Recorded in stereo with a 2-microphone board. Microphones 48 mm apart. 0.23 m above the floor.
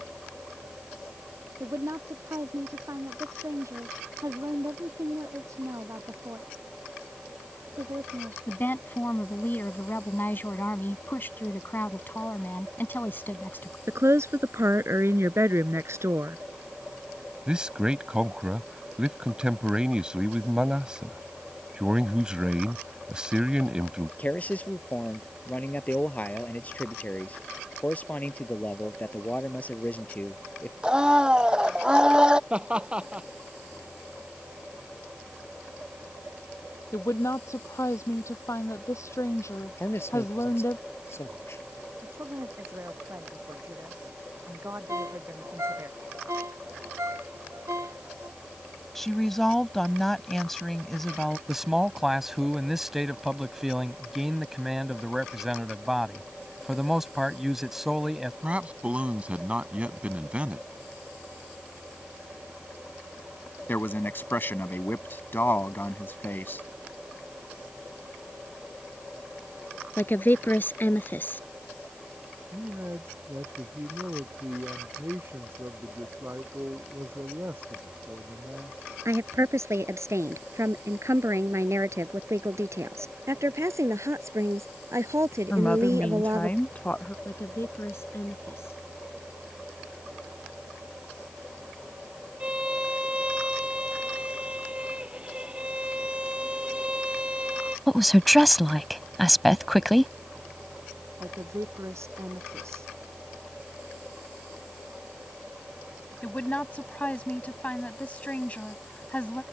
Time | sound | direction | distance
1.6 | a woman speaking | 80° right | ?
8.5 | a woman speaking | 40° left (ahead or behind) | ?
13.9 | a woman speaking | 65° right (ahead or behind) | ?
17.5 | a man speaking | 20° right (ahead or behind) | ?
24.2 | a man speaking | 30° left (ahead or behind) | ?
30.8 | a blender | 20° right (ahead or behind) | ?
32.5 | laughter | 25° right (ahead or behind) | ?
36.9 | a woman speaking | 80° left | ?
39.8 | a man speaking | 60° left (ahead or behind) | ?
42.0 | a woman speaking | 55° right (ahead or behind) | ?
44.9 | a ringtone | 85° right | ?
49.0 | a woman speaking | 5° left (ahead or behind) | ?
51.5 | a man speaking | 5° right (ahead or behind) | ?
58.4 | a man speaking | 25° right (ahead or behind) | ?
63.7 | a man speaking | 45° left (ahead or behind) | ?
70.0 | a woman speaking | 40° left (ahead or behind) | ?
72.5 | a man speaking | 50° right (ahead or behind) | ?
79.0 | a woman speaking | 75° right (ahead or behind) | ?
83.3 | a woman speaking | 75° right (ahead or behind) | ?
85.5 | a woman speaking | 25° left (ahead or behind) | ?
87.2 | a woman speaking | 60° left (ahead or behind) | ?
92.4 | a violin | 25° right (ahead or behind) | ?
97.9 | a woman speaking | centre (ahead or behind) | ?
101.2 | a woman speaking | 65° right (ahead or behind) | ?
106.2 | a woman speaking | 30° left (ahead or behind) | ?